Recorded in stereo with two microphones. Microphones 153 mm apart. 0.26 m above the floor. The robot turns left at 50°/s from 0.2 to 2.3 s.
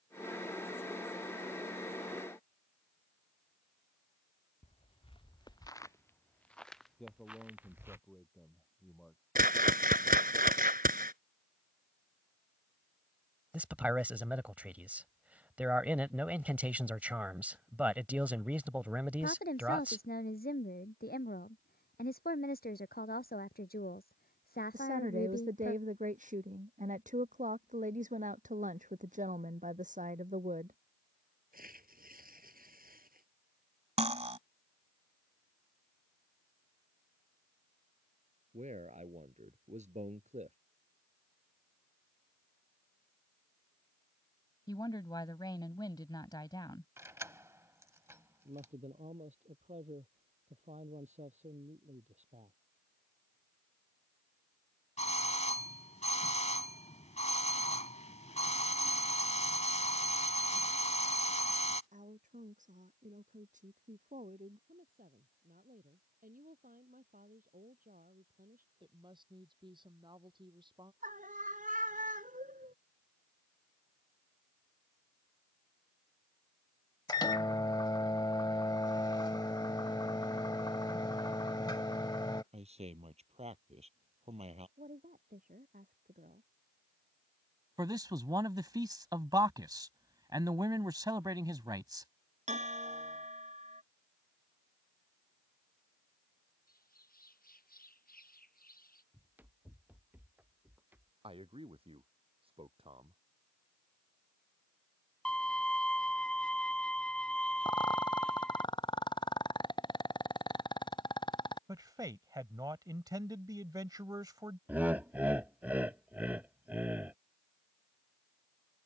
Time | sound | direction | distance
4.6 | footsteps | 45° left (ahead or behind) | ?
7.0 | a man speaking | 5° left (ahead or behind) | ?
9.3 | a whoosh | 70° right (ahead or behind) | ?
13.5 | a man speaking | 10° right (ahead or behind) | ?
19.2 | a woman speaking | 80° left | ?
24.7 | a woman speaking | 55° right (ahead or behind) | ?
31.5 | tearing paper | 70° right (ahead or behind) | ?
34.0 | cutlery clinking | 45° right (ahead or behind) | ?
38.5 | a man speaking | 50° right (ahead or behind) | ?
44.7 | a woman speaking | 25° left (ahead or behind) | ?
47.0 | keys jangling | 20° right (ahead or behind) | ?
48.5 | a man speaking | 50° right (ahead or behind) | ?
55.0 | a doorbell | 50° left (ahead or behind) | ?
61.9 | a woman speaking | 55° right (ahead or behind) | ?
64.7 | a woman speaking | 65° right (ahead or behind) | ?
68.8 | a woman speaking | 30° right (ahead or behind) | ?
71.0 | a scream | 60° right (ahead or behind) | ?
77.1 | a microwave | 25° left (ahead or behind) | ?
82.5 | a man speaking | 45° right (ahead or behind) | ?
84.8 | a woman speaking | 60° right (ahead or behind) | ?
87.8 | a man speaking | 25° right (ahead or behind) | ?
92.5 | a bell | 50° right (ahead or behind) | ?
96.7 | a bird | 70° left (ahead or behind) | ?
99.1 | running footsteps | 10° right (ahead or behind) | ?
101.2 | a man speaking | 35° right (ahead or behind) | ?
105.2 | a violin | 5° left (ahead or behind) | ?
107.7 | a rattle | 30° left (ahead or behind) | ?
111.7 | a man speaking | 25° right (ahead or behind) | ?
114.7 | laughter | 10° right (ahead or behind) | ?